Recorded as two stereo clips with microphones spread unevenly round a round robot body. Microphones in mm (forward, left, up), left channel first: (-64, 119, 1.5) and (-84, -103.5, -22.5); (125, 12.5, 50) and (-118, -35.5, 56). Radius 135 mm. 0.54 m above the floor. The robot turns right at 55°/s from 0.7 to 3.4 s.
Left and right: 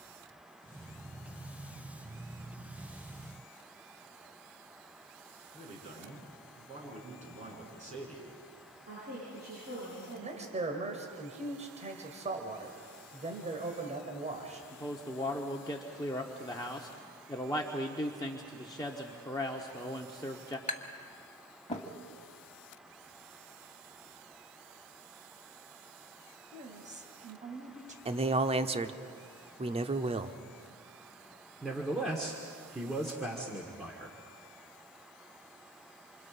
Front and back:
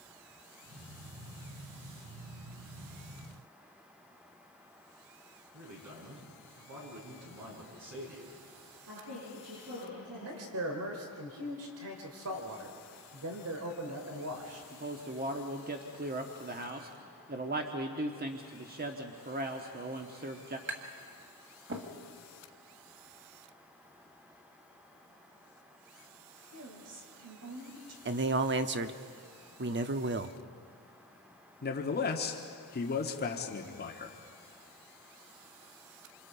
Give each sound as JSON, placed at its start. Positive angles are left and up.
{"t": 5.5, "sound": "a man speaking", "azimuth_deg": -155, "distance_m": 7.5}
{"t": 8.9, "sound": "a woman speaking", "azimuth_deg": -140, "distance_m": 10.0}
{"t": 10.2, "sound": "a man speaking", "azimuth_deg": -150, "distance_m": 2.5}
{"t": 14.7, "sound": "a man speaking", "azimuth_deg": 160, "distance_m": 1.2}
{"t": 20.7, "sound": "tapping", "azimuth_deg": 145, "distance_m": 2.0}
{"t": 26.5, "sound": "a woman speaking", "azimuth_deg": -150, "distance_m": 3.0}
{"t": 28.1, "sound": "a man speaking", "azimuth_deg": -145, "distance_m": 0.9}
{"t": 31.6, "sound": "a man speaking", "azimuth_deg": -10, "distance_m": 1.4}